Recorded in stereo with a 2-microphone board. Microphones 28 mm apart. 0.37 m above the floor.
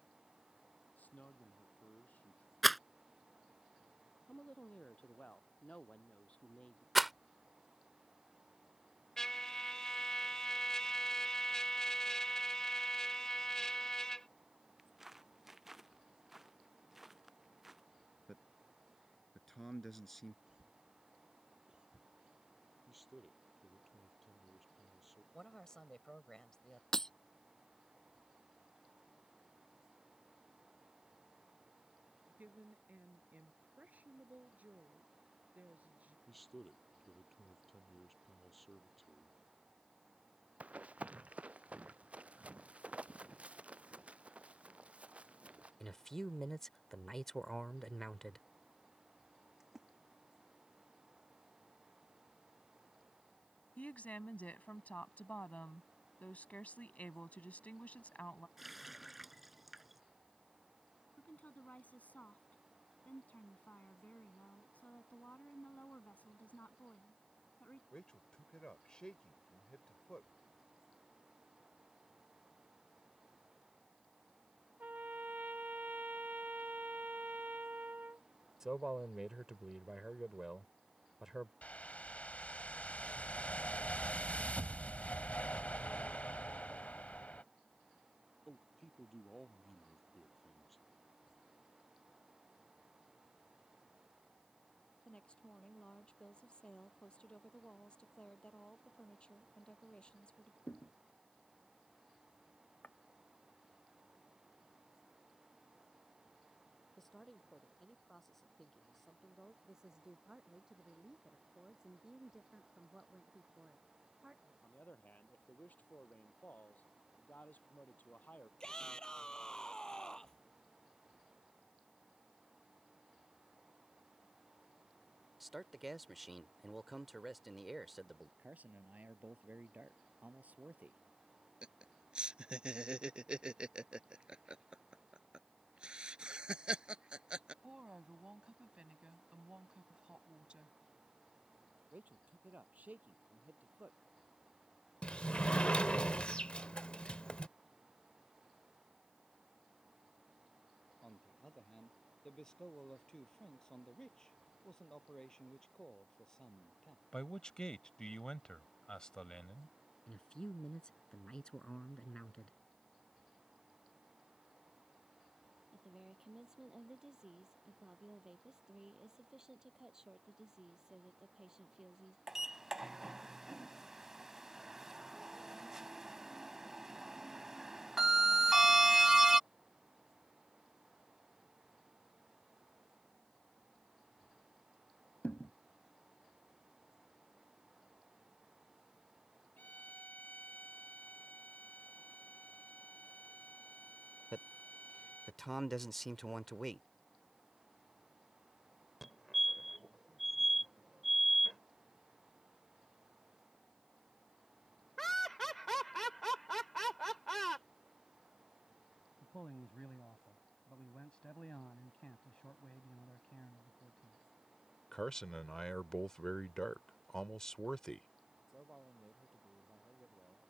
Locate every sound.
1.0 s a man speaking: 75° left (ahead or behind)
2.6 s a rattle: centre (ahead or behind)
4.3 s a woman speaking: 45° left (ahead or behind)
7.0 s a rattle: 5° right (ahead or behind)
9.2 s a trumpet: 20° left (ahead or behind)
14.8 s footsteps: 10° right (ahead or behind); by 17.8 s 5° right (ahead or behind)
18.3 s a man speaking: 10° left (ahead or behind)
20.5 s a cough: 35° right (ahead or behind)
22.9 s a man speaking: 5° right (ahead or behind)
25.3 s a woman speaking: 25° left (ahead or behind)
26.9 s breaking glass: 20° left (ahead or behind)
32.3 s a woman speaking: 70° right (ahead or behind)
36.3 s a man speaking: centre (ahead or behind)
40.6 s running footsteps: 60° right (ahead or behind); by 45.7 s 50° right (ahead or behind)
45.8 s a man speaking: 15° left (ahead or behind)
49.6 s a splash: 10° right (ahead or behind)
53.8 s a woman speaking: 60° left (ahead or behind)
58.6 s a running tap: 5° right (ahead or behind)
61.2 s a woman speaking: 70° left (ahead or behind)
67.9 s a man speaking: 35° left (ahead or behind)
74.8 s a trumpet: 85° right
78.6 s a man speaking: 15° right (ahead or behind)
81.6 s a whoosh: 65° left (ahead or behind)
88.5 s a man speaking: 5° left (ahead or behind)
95.0 s a woman speaking: 40° left (ahead or behind)
100.7 s a thud: 85° left
102.8 s footsteps: 65° left (ahead or behind)
107.0 s a man speaking: 10° left (ahead or behind)
109.6 s a woman speaking: 20° right (ahead or behind)
114.6 s a man speaking: 75° left (ahead or behind)
118.6 s a shout: 25° left (ahead or behind)
125.4 s a man speaking: centre (ahead or behind)
128.4 s a man speaking: 65° right (ahead or behind)
131.6 s laughter: 35° right (ahead or behind)
137.6 s a woman speaking: 40° right (ahead or behind)
141.9 s a man speaking: 70° right (ahead or behind)
145.0 s a sliding door: 40° left (ahead or behind)
151.0 s a man speaking: 25° left (ahead or behind)
157.1 s a man speaking: 30° left (ahead or behind)
160.1 s a man speaking: 30° left (ahead or behind)
165.7 s a woman speaking: 20° right (ahead or behind)
172.3 s a sliding door: 20° right (ahead or behind)
185.2 s a thud: 55° left (ahead or behind)
189.6 s a violin: 85° left
194.3 s a man speaking: 10° left (ahead or behind)
199.0 s a fire alarm: centre (ahead or behind)
205.0 s laughter: 15° left (ahead or behind)
209.2 s a man speaking: 40° left (ahead or behind)
214.9 s a man speaking: 25° left (ahead or behind)
218.5 s a man speaking: 10° right (ahead or behind)